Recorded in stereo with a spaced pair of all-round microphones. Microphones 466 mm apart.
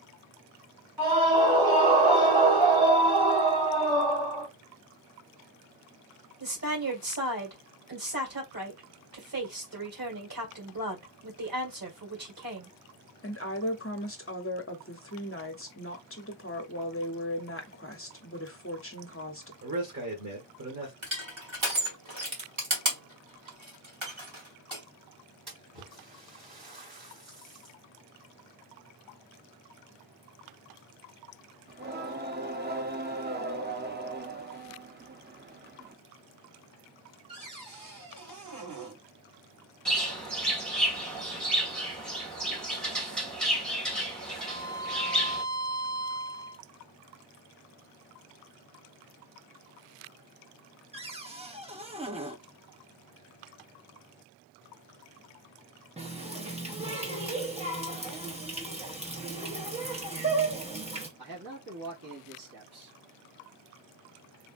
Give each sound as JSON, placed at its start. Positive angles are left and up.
{"t": 1.0, "sound": "a scream", "side_deg": -55, "distance_m": 1.6}
{"t": 6.4, "sound": "a woman speaking", "side_deg": -50, "distance_m": 1.7}
{"t": 13.2, "sound": "a woman speaking", "side_deg": 30, "distance_m": 0.8}
{"t": 19.6, "sound": "a man speaking", "side_deg": -35, "distance_m": 1.3}
{"t": 21.0, "sound": "crushing", "side_deg": -80, "distance_m": 1.3}
{"t": 25.5, "sound": "a splash", "side_deg": -55, "distance_m": 2.5}
{"t": 31.7, "sound": "singing", "side_deg": -20, "distance_m": 0.6}
{"t": 37.3, "sound": "a cupboard door", "side_deg": -55, "distance_m": 1.9}
{"t": 39.9, "sound": "a bird", "side_deg": 0, "distance_m": 1.2}
{"t": 44.4, "sound": "a violin", "side_deg": -55, "distance_m": 2.0}
{"t": 50.9, "sound": "a cupboard door", "side_deg": -15, "distance_m": 0.5}
{"t": 56.0, "sound": "a running tap", "side_deg": -15, "distance_m": 0.8}
{"t": 61.2, "sound": "a man speaking", "side_deg": -50, "distance_m": 1.2}